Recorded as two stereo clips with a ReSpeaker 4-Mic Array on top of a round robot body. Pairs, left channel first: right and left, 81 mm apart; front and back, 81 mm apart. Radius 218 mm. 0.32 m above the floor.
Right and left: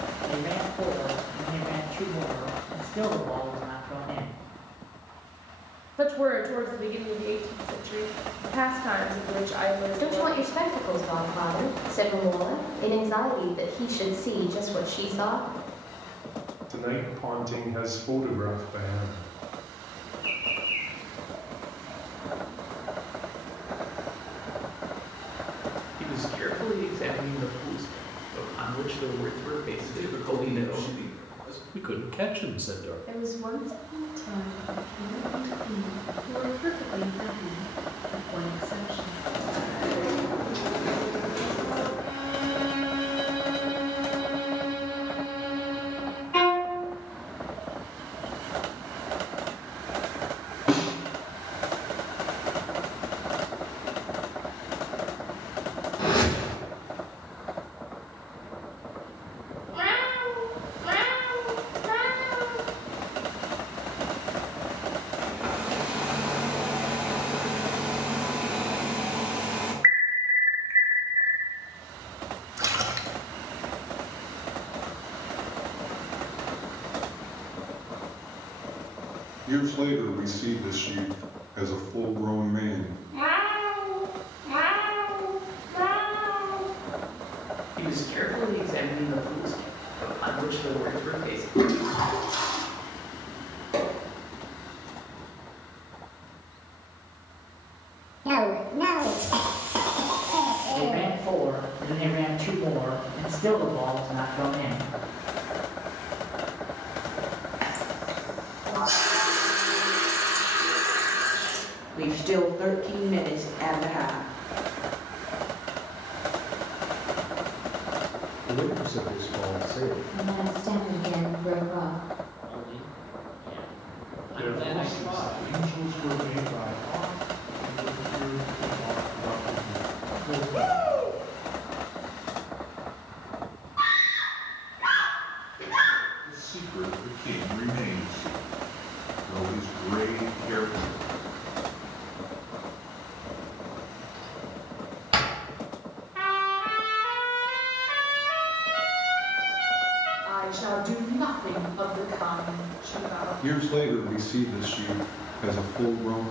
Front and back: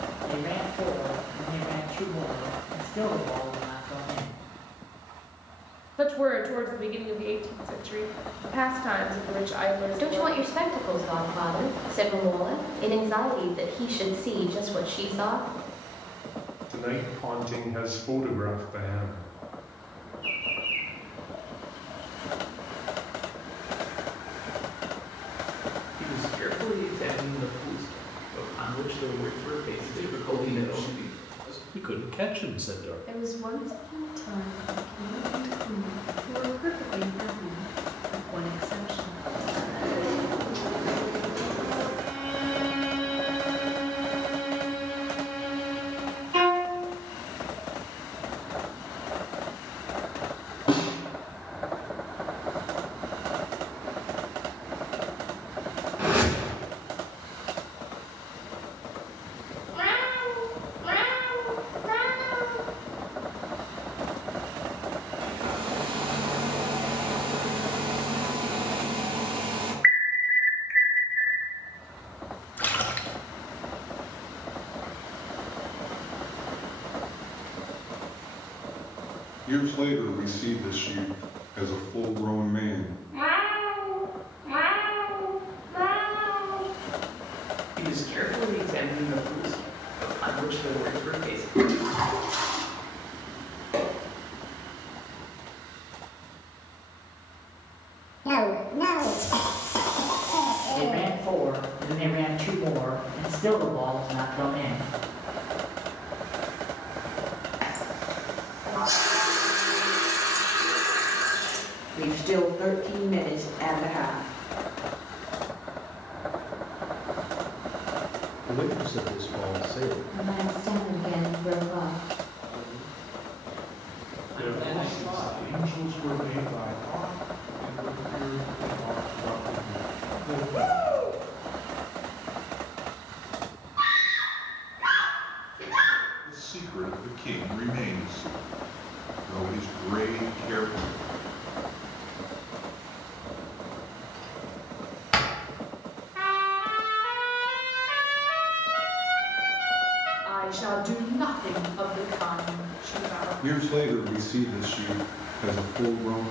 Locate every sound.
0.3 s a man speaking: 45° left, 0.9 m
6.0 s a woman speaking: 115° left, 1.0 m
10.0 s a woman speaking: 115° right, 1.0 m
16.7 s a man speaking: 110° left, 1.1 m
20.2 s a bird: 50° left, 1.8 m
26.0 s a man speaking: 15° right, 0.9 m
29.8 s a man speaking: 85° left, 1.6 m
31.7 s a man speaking: 130° left, 0.8 m
33.1 s a woman speaking: 105° left, 1.3 m
39.3 s chewing: straight behind, 1.8 m
42.0 s a violin: 80° left, 0.8 m
46.3 s a violin: 150° right, 0.8 m
50.7 s a snare drum: 5° left, 0.7 m
56.0 s a whoosh: 120° right, 1.2 m
59.7 s a cat meowing: 55° left, 1.7 m
65.2 s a hair dryer: 165° left, 0.5 m
69.8 s an alarm: 90° left, 1.0 m
72.6 s a splash: 60° left, 0.6 m
79.5 s a man speaking: 65° left, 1.1 m
83.1 s a cat meowing: 100° left, 1.2 m
87.8 s a man speaking: 130° right, 1.5 m
91.5 s a toilet flushing: 115° right, 1.1 m
93.7 s a pop: 120° left, 1.4 m
98.2 s a cough: 35° left, 0.9 m
100.7 s a man speaking: 85° left, 1.8 m
107.6 s a running tap: 140° left, 0.7 m
112.0 s a woman speaking: 40° left, 1.1 m
118.5 s a man speaking: 60° right, 0.8 m
120.1 s a woman speaking: 100° left, 1.9 m
122.5 s a man speaking: 160° right, 1.0 m
124.4 s a man speaking: 55° left, 2.0 m
130.5 s a shout: 5° right, 0.9 m
133.8 s a scream: 140° right, 1.2 m
136.2 s a man speaking: 90° right, 1.3 m
140.8 s a drawer: 80° left, 0.9 m
146.2 s a trumpet: 145° left, 1.5 m
150.2 s a woman speaking: 95° left, 1.6 m
153.4 s a man speaking: 150° right, 0.9 m